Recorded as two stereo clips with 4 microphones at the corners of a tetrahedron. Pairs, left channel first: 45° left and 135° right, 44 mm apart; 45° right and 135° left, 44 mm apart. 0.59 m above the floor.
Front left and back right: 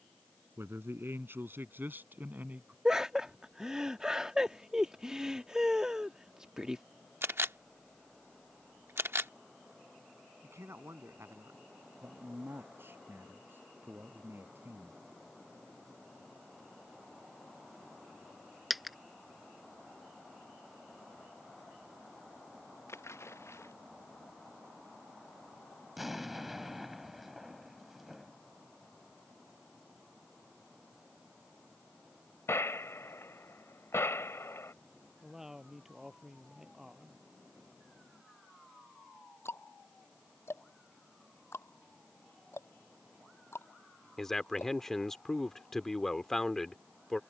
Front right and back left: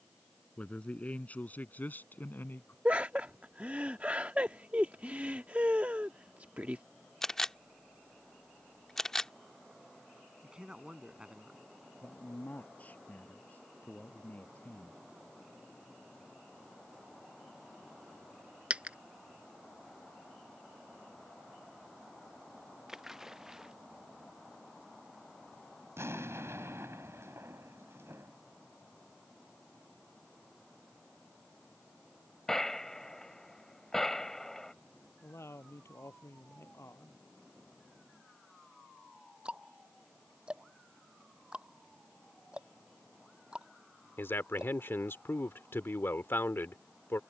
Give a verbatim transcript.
Whether the angels exist in any... It's pretty... You cannot wonder, Adonai. That much matters to what we may attain. Allow me to offer you my arm. His apprehensions proved to be well-founded, for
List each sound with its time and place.
0.6 s a man speaking: 105° right; by 2.8 s 80° right
2.9 s laughter: 160° left
7.2 s a camera shutter: 120° right
10.4 s a man speaking: 150° right
12.0 s a man speaking: 95° right
18.7 s a dropped coin: 135° left
22.9 s a splash: 55° left
26.0 s an explosion: 140° left
32.5 s a gunshot: 35° left
35.2 s a woman speaking: 55° right
39.5 s ticking: 70° left
44.2 s a man speaking: 35° right